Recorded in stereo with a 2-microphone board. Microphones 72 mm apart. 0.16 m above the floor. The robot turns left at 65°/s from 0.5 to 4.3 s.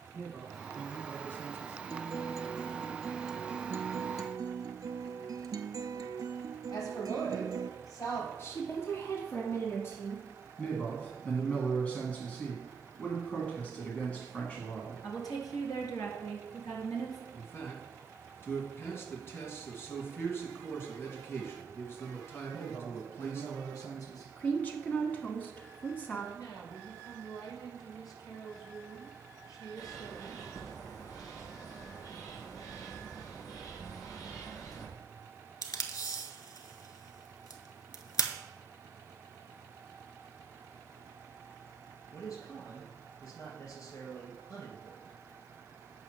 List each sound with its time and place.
0.1 s a man speaking: 175° right, 1.6 m; by 1.8 s 100° left, 1.6 m
1.9 s a guitar: 85° left, 0.6 m; by 7.7 s 75° right, 0.6 m
6.7 s a woman speaking: 55° left (ahead or behind), 3.5 m
8.4 s a woman speaking: 35° left (ahead or behind), 1.4 m
10.6 s a man speaking: 20° left (ahead or behind), 1.5 m
15.0 s a woman speaking: 60° left (ahead or behind), 2.0 m
17.3 s a man speaking: 35° left (ahead or behind), 2.0 m
22.5 s a man speaking: 55° left (ahead or behind), 3.5 m
24.4 s a woman speaking: 25° left (ahead or behind), 1.2 m
26.3 s a woman speaking: 60° left (ahead or behind), 2.5 m
29.8 s a bird: 60° left (ahead or behind), 2 m
35.6 s tape being pulled: 65° left (ahead or behind), 0.7 m
42.1 s a man speaking: 50° left (ahead or behind), 2.5 m